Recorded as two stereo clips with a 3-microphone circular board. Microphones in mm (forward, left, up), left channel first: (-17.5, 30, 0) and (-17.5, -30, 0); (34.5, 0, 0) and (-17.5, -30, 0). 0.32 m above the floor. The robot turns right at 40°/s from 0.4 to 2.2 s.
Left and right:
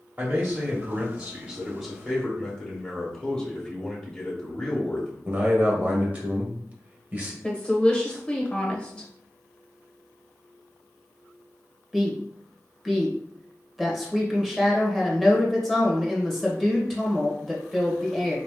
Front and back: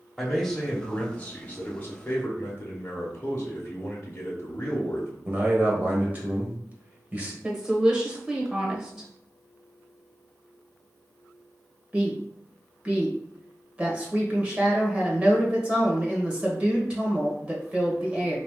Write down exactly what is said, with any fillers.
I may say in parentheses that it was a favorite method in Mariposa if you wanted to get at the real word. When I had outlined it to him, he said, it's deliciously honest. B. B. That sweeping shadow had a note of its own in the subdued tumult that filled the air.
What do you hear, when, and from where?
0.2 s a man speaking: 45° right, 1.1 m; by 5.2 s 25° left, 1.1 m
5.2 s a man speaking: 115° right, 1.4 m
7.4 s a woman speaking: 140° left, 1.0 m
11.9 s a woman speaking: straight behind, 1.4 m